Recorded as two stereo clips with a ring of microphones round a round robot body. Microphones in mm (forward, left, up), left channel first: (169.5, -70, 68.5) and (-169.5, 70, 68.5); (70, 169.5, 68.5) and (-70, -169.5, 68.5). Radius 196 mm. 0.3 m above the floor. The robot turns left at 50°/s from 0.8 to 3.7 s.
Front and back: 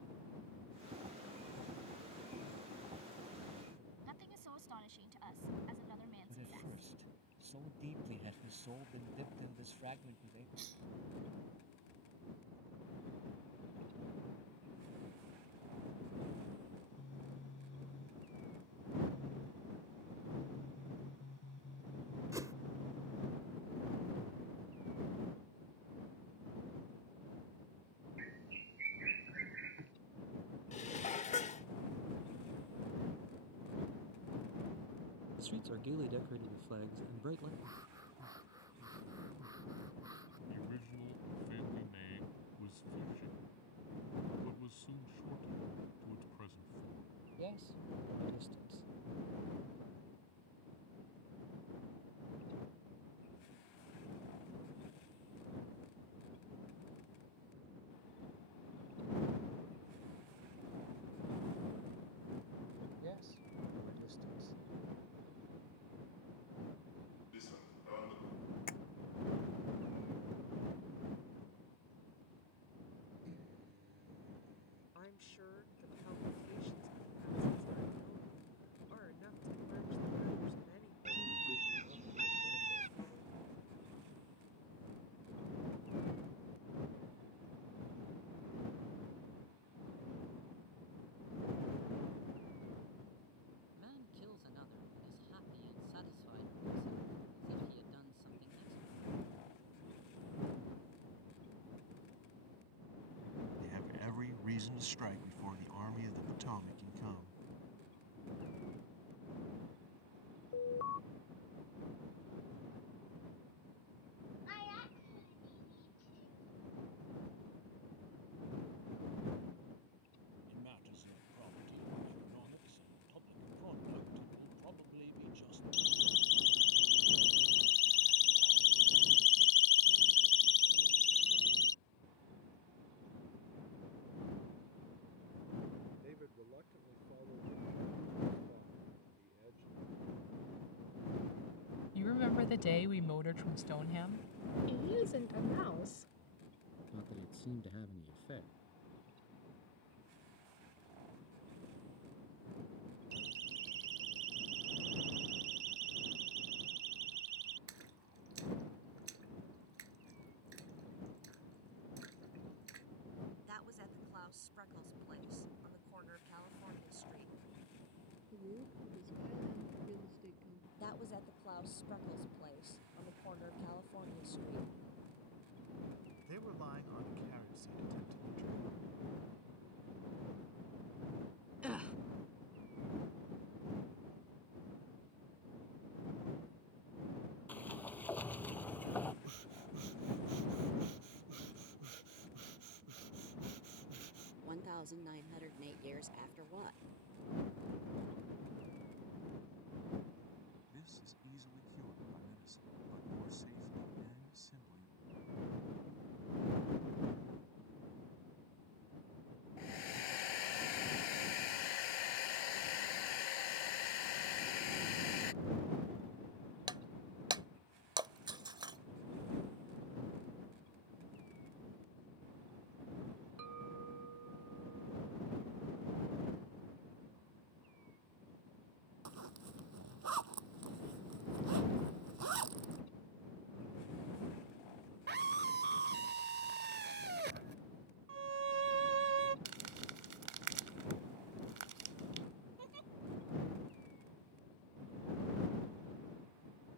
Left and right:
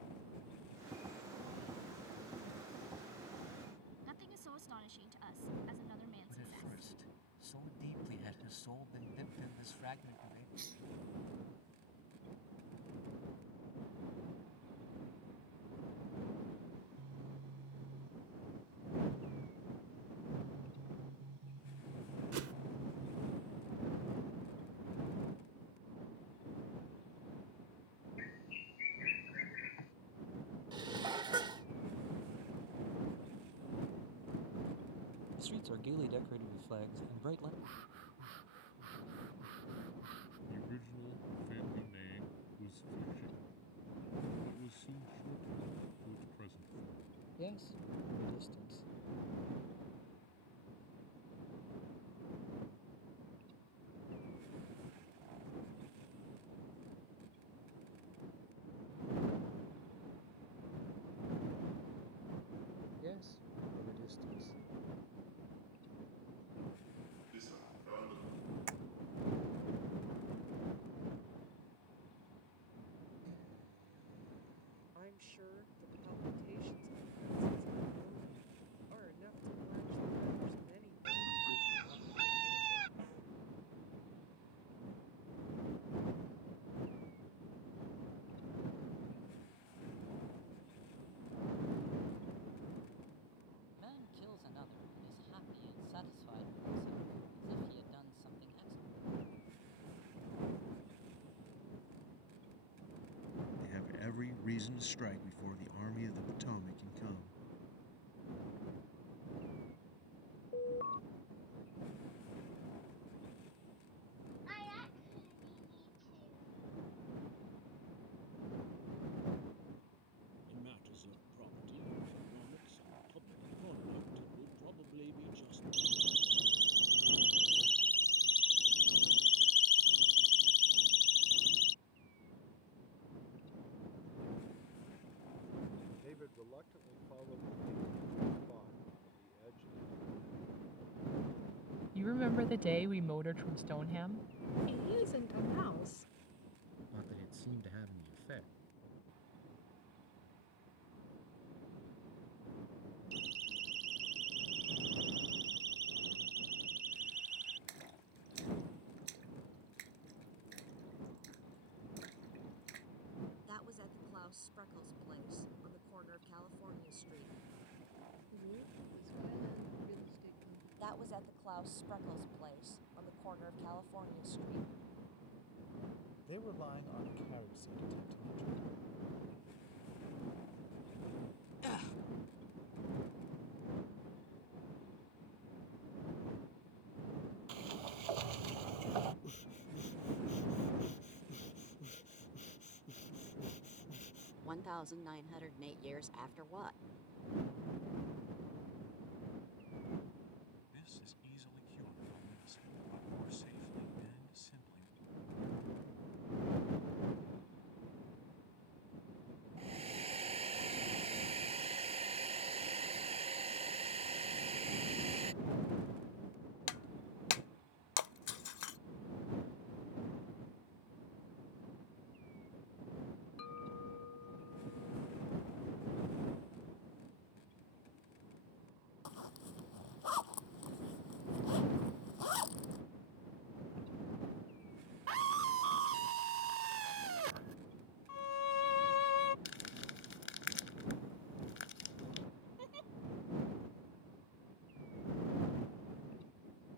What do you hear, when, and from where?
4.1 s a woman speaking: 165° right
6.3 s a man speaking: 85° left
10.6 s a cough: straight behind
16.8 s a phone buzzing: 85° right
22.3 s a whoosh: 125° right
28.2 s a bird: 95° left
30.7 s dishes clattering: 55° right
35.4 s a man speaking: 145° right
37.6 s breathing: 120° right
40.5 s a man speaking: 5° left
47.4 s a man speaking: 135° left
63.0 s a man speaking: 175° right
67.3 s running footsteps: 65° right; by 68.4 s 60° right
68.7 s tapping: 90° right
73.2 s a microwave: 140° right
75.0 s a woman speaking: 55° right
81.0 s a scream: 130° right
83.0 s a snare drum: 105° right
93.8 s a man speaking: 150° right
103.6 s a man speaking: 130° left
110.5 s an alarm: 15° left
114.5 s a child speaking: 20° right
120.5 s a man speaking: 170° right
125.7 s a siren: 40° right; by 131.8 s 60° left
136.0 s a man speaking: 155° left
141.9 s a woman speaking: 25° right
144.7 s a woman speaking: 30° left
146.9 s a man speaking: 100° right
153.1 s a siren: 160° right; by 157.6 s 175° left
157.7 s a splash: 145° right
163.5 s a woman speaking: 170° left
168.3 s a woman speaking: 130° right
170.8 s a woman speaking: 90° right
176.3 s a man speaking: 140° left
181.6 s a gasp: 70° left
187.5 s a sliding door: 110° right
189.2 s breathing: 140° left
194.4 s a woman speaking: 165° left
200.7 s a man speaking: 75° left
209.6 s a hair dryer: 40° right
216.7 s breaking glass: 80° left
223.4 s a clink: 115° left
229.1 s a zipper: 110° left
235.1 s a scream: 150° right
238.1 s a violin: 105° left
239.4 s crumpling: 125° left
242.6 s a giggle: 155° right